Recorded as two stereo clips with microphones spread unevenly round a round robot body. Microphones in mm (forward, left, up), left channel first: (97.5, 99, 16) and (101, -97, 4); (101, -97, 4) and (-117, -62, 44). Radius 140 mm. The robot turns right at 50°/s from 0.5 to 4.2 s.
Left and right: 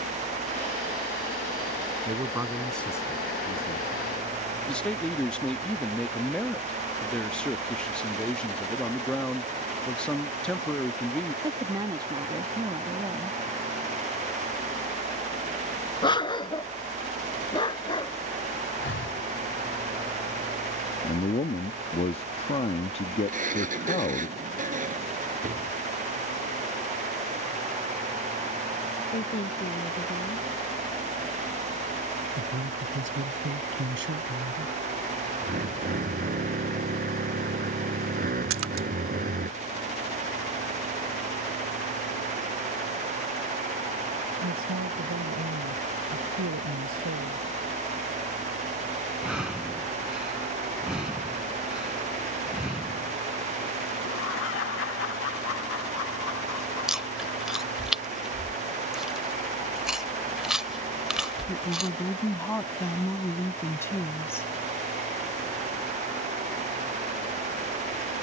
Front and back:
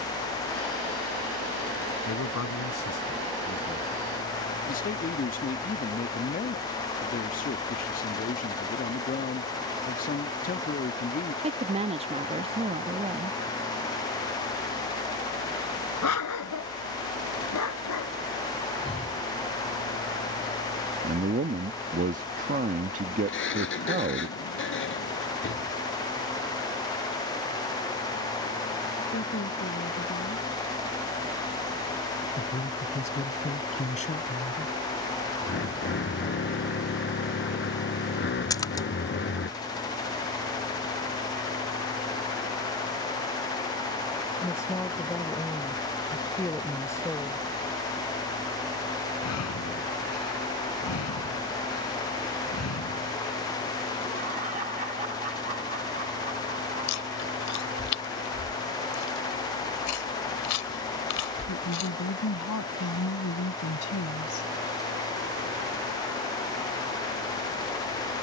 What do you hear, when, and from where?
2.1 s a man speaking: 30° right; by 3.9 s 60° left
4.7 s a man speaking: 5° left
11.4 s a woman speaking: 130° right
16.0 s a dog barking: 25° left
18.8 s breathing: 65° left
21.0 s a man speaking: 130° left
23.3 s a sliding door: 40° right
29.1 s a woman speaking: 35° left
32.4 s a man speaking: 70° right
35.4 s a drill: 45° right
38.5 s a splash: 90° right
44.4 s a woman speaking: 85° right
49.2 s breathing: 5° right
54.0 s laughter: 105° left
56.9 s chewing: straight ahead
61.5 s a woman speaking: 15° left